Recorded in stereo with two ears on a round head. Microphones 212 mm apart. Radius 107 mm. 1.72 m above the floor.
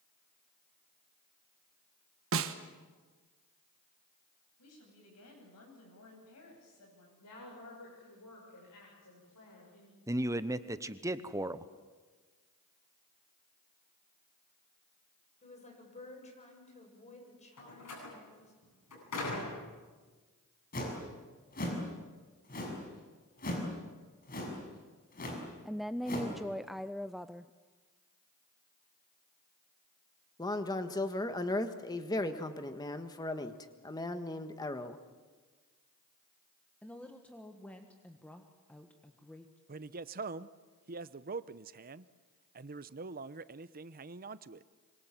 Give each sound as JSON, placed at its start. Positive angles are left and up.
{"t": 2.3, "sound": "a snare drum", "side_deg": -55, "distance_m": 1.4}
{"t": 4.6, "sound": "a woman speaking", "side_deg": 75, "distance_m": 9.5}
{"t": 7.2, "sound": "a woman speaking", "side_deg": 90, "distance_m": 7.0}
{"t": 10.1, "sound": "a man speaking", "side_deg": -15, "distance_m": 0.9}
{"t": 15.4, "sound": "a woman speaking", "side_deg": 30, "distance_m": 7.5}
{"t": 17.6, "sound": "a door slam", "side_deg": 70, "distance_m": 10.0}
{"t": 20.7, "sound": "a whoosh", "side_deg": 40, "distance_m": 6.5}
{"t": 25.6, "sound": "a woman speaking", "side_deg": 0, "distance_m": 0.5}
{"t": 30.4, "sound": "a man speaking", "side_deg": 15, "distance_m": 1.5}
{"t": 36.8, "sound": "a woman speaking", "side_deg": 5, "distance_m": 1.5}
{"t": 39.7, "sound": "a man speaking", "side_deg": -40, "distance_m": 0.7}